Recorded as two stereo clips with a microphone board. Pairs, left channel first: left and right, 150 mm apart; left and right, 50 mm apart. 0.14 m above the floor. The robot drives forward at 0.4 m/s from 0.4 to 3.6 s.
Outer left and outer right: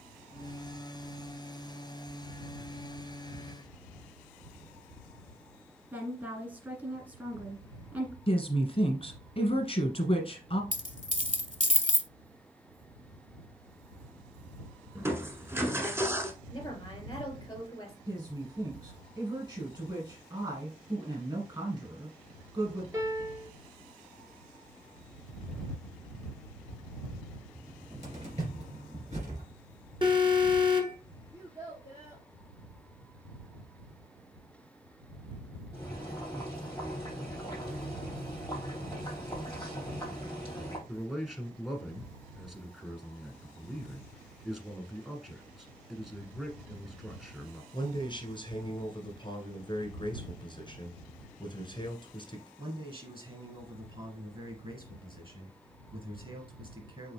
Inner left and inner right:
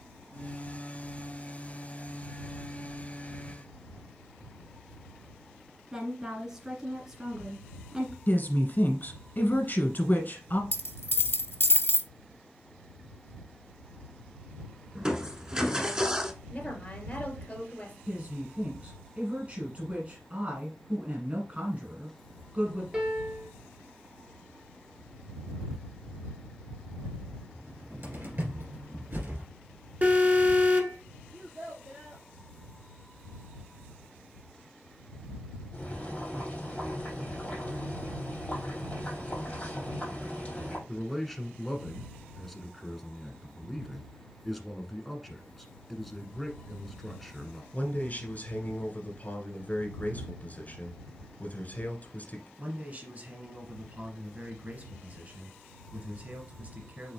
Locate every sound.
5.9 s a woman speaking: 15° right (ahead or behind), 1.3 m
8.3 s a woman speaking: 40° left (ahead or behind), 1.5 m
10.7 s a dropped coin: 55° left (ahead or behind), 0.5 m
14.9 s crushing: 15° right (ahead or behind), 0.9 m
16.5 s a woman speaking: 25° left (ahead or behind), 3 m
18.1 s a woman speaking: 30° right (ahead or behind), 1.5 m
22.9 s a piano: 20° right (ahead or behind), 1.3 m
27.6 s a cupboard door: 50° right (ahead or behind), 2.5 m
30.0 s an alarm: 35° right (ahead or behind), 1.0 m
31.3 s a child speaking: 25° right (ahead or behind), 2 m
35.7 s boiling: 25° left (ahead or behind), 3 m
40.9 s a man speaking: centre (ahead or behind), 1.3 m
47.7 s a man speaking: 35° left (ahead or behind), 1.4 m
52.6 s a man speaking: 35° right (ahead or behind), 1.8 m